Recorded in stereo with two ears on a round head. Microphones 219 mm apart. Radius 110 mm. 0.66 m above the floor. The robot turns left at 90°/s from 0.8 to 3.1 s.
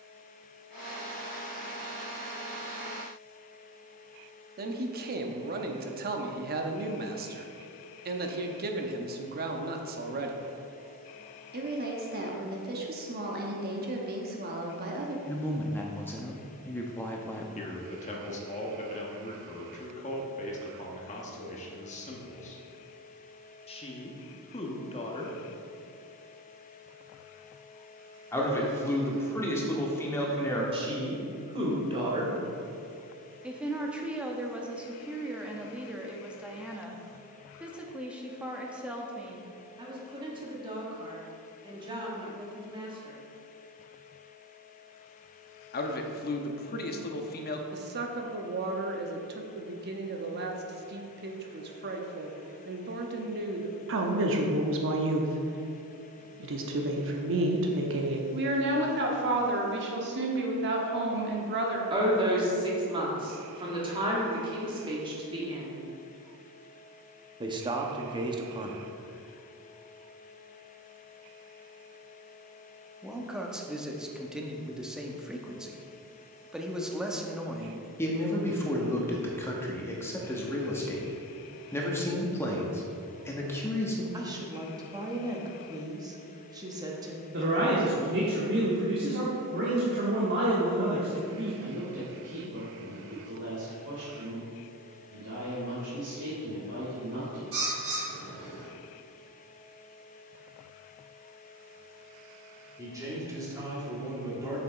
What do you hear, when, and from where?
4.6 s a man speaking: 40° right (ahead or behind), 0.8 m
11.5 s a woman speaking: 40° right (ahead or behind), 1.0 m
15.3 s a woman speaking: 10° left (ahead or behind), 0.5 m
17.6 s a man speaking: 30° left (ahead or behind), 1.0 m
23.7 s a woman speaking: 25° left (ahead or behind), 0.9 m
28.3 s a man speaking: 10° left (ahead or behind), 1.4 m
30.7 s a woman speaking: 25° right (ahead or behind), 1.9 m
33.4 s a woman speaking: 5° right (ahead or behind), 0.8 m
39.8 s a woman speaking: 20° right (ahead or behind), 1.5 m
45.7 s a man speaking: 40° left (ahead or behind), 0.8 m
47.7 s a woman speaking: 45° right (ahead or behind), 0.9 m
53.9 s a woman speaking: 55° right (ahead or behind), 0.8 m
58.3 s a woman speaking: 50° right (ahead or behind), 1.4 m
61.9 s a woman speaking: 20° right (ahead or behind), 1.7 m
67.4 s a man speaking: 20° right (ahead or behind), 0.8 m
73.0 s a man speaking: 5° right (ahead or behind), 0.8 m
78.0 s a man speaking: 10° left (ahead or behind), 1.0 m
84.1 s a woman speaking: 15° right (ahead or behind), 0.9 m
87.3 s a man speaking: 40° right (ahead or behind), 1.2 m
91.6 s a woman speaking: 70° right (ahead or behind), 3 m
97.5 s a bird: 60° right (ahead or behind), 3 m
102.8 s a man speaking: 15° right (ahead or behind), 1.8 m